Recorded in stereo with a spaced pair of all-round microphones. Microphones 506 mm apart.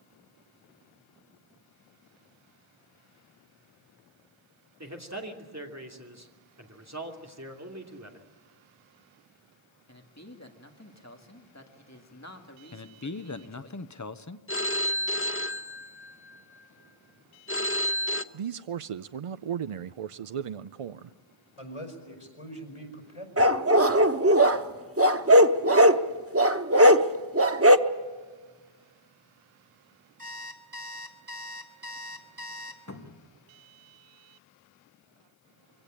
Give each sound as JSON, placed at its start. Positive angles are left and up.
{"t": 4.8, "sound": "a man speaking", "side_deg": -30, "distance_m": 2.5}
{"t": 9.9, "sound": "a man speaking", "side_deg": 30, "distance_m": 2.0}
{"t": 12.7, "sound": "a man speaking", "side_deg": 35, "distance_m": 0.6}
{"t": 14.5, "sound": "a phone ringing", "side_deg": 25, "distance_m": 0.7}
{"t": 18.3, "sound": "a man speaking", "side_deg": -75, "distance_m": 0.5}
{"t": 21.6, "sound": "a man speaking", "side_deg": 85, "distance_m": 5.0}
{"t": 23.4, "sound": "a dog barking", "side_deg": -25, "distance_m": 0.8}
{"t": 30.2, "sound": "an alarm clock", "side_deg": -75, "distance_m": 2.5}
{"t": 32.9, "sound": "a cupboard door", "side_deg": 30, "distance_m": 1.4}